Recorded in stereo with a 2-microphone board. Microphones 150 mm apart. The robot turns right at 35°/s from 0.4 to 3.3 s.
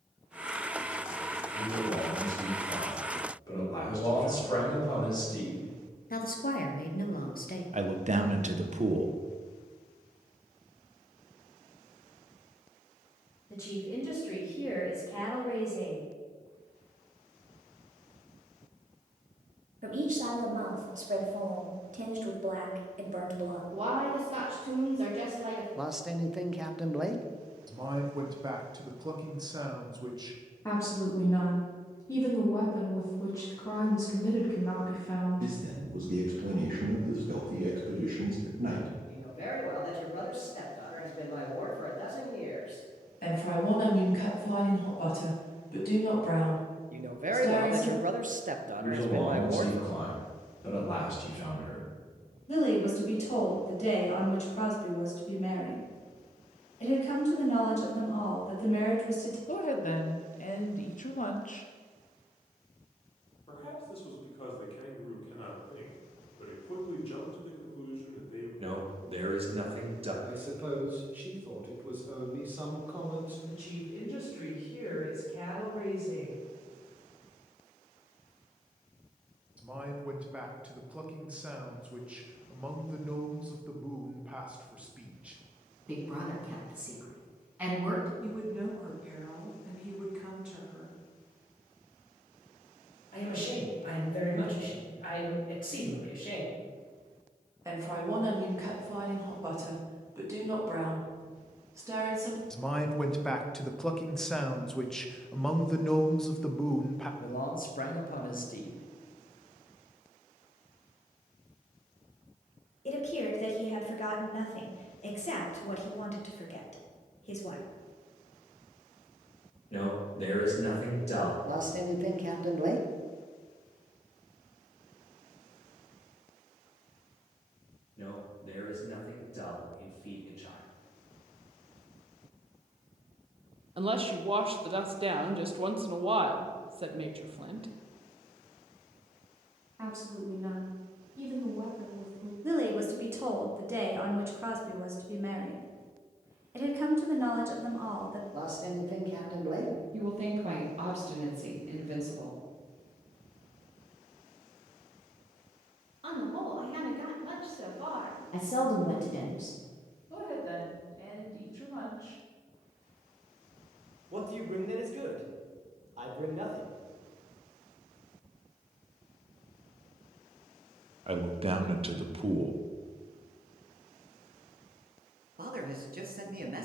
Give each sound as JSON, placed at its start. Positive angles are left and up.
{"t": 1.5, "sound": "a man speaking", "azimuth_deg": 95, "distance_m": 2.0}
{"t": 3.9, "sound": "a man speaking", "side_deg": 30, "distance_m": 2.0}
{"t": 6.1, "sound": "a woman speaking", "side_deg": 75, "distance_m": 0.8}
{"t": 7.7, "sound": "a man speaking", "side_deg": -55, "distance_m": 0.6}
{"t": 13.5, "sound": "a woman speaking", "side_deg": 20, "distance_m": 2.0}
{"t": 19.8, "sound": "a woman speaking", "side_deg": -55, "distance_m": 1.4}
{"t": 23.7, "sound": "a woman speaking", "side_deg": -40, "distance_m": 0.8}
{"t": 25.8, "sound": "a man speaking", "side_deg": -5, "distance_m": 0.6}
{"t": 27.7, "sound": "a man speaking", "side_deg": -25, "distance_m": 0.6}
{"t": 30.6, "sound": "a woman speaking", "side_deg": 20, "distance_m": 1.1}
{"t": 35.4, "sound": "a man speaking", "side_deg": -65, "distance_m": 0.9}
{"t": 39.1, "sound": "a man speaking", "side_deg": 50, "distance_m": 2.5}
{"t": 43.2, "sound": "a woman speaking", "side_deg": 85, "distance_m": 2.0}
{"t": 46.9, "sound": "a man speaking", "side_deg": -60, "distance_m": 0.5}
{"t": 48.8, "sound": "a man speaking", "side_deg": 20, "distance_m": 1.3}
{"t": 52.5, "sound": "a woman speaking", "side_deg": 45, "distance_m": 1.9}
{"t": 59.5, "sound": "a woman speaking", "side_deg": 60, "distance_m": 0.7}
{"t": 63.5, "sound": "a man speaking", "side_deg": 40, "distance_m": 1.7}
{"t": 68.6, "sound": "a man speaking", "side_deg": -40, "distance_m": 1.1}
{"t": 70.2, "sound": "a man speaking", "side_deg": -10, "distance_m": 1.4}
{"t": 73.5, "sound": "a woman speaking", "side_deg": 70, "distance_m": 2.5}
{"t": 79.6, "sound": "a man speaking", "side_deg": -10, "distance_m": 0.9}
{"t": 85.9, "sound": "a woman speaking", "side_deg": -10, "distance_m": 2.0}
{"t": 88.2, "sound": "a woman speaking", "side_deg": -5, "distance_m": 2.5}
{"t": 93.1, "sound": "a man speaking", "side_deg": 65, "distance_m": 2.5}
{"t": 97.7, "sound": "a woman speaking", "side_deg": -20, "distance_m": 1.7}
{"t": 102.5, "sound": "a man speaking", "side_deg": 5, "distance_m": 0.6}
{"t": 107.2, "sound": "a man speaking", "side_deg": 70, "distance_m": 0.8}
{"t": 112.8, "sound": "a woman speaking", "side_deg": 50, "distance_m": 1.2}
{"t": 119.7, "sound": "a man speaking", "side_deg": 45, "distance_m": 2.5}
{"t": 121.5, "sound": "a man speaking", "side_deg": -60, "distance_m": 0.9}
{"t": 128.0, "sound": "a man speaking", "side_deg": 50, "distance_m": 1.9}
{"t": 133.8, "sound": "a woman speaking", "side_deg": -40, "distance_m": 0.6}
{"t": 139.8, "sound": "a woman speaking", "side_deg": -20, "distance_m": 1.7}
{"t": 142.4, "sound": "a woman speaking", "side_deg": -15, "distance_m": 0.8}
{"t": 148.3, "sound": "a man speaking", "side_deg": -30, "distance_m": 2.0}
{"t": 149.9, "sound": "a woman speaking", "side_deg": -50, "distance_m": 0.9}
{"t": 156.0, "sound": "a woman speaking", "side_deg": -40, "distance_m": 1.7}
{"t": 158.3, "sound": "a woman speaking", "side_deg": 50, "distance_m": 0.8}
{"t": 160.1, "sound": "a woman speaking", "side_deg": 20, "distance_m": 2.5}
{"t": 164.1, "sound": "a man speaking", "side_deg": -50, "distance_m": 1.1}
{"t": 171.1, "sound": "a man speaking", "side_deg": -40, "distance_m": 0.6}
{"t": 175.4, "sound": "a man speaking", "side_deg": -80, "distance_m": 0.9}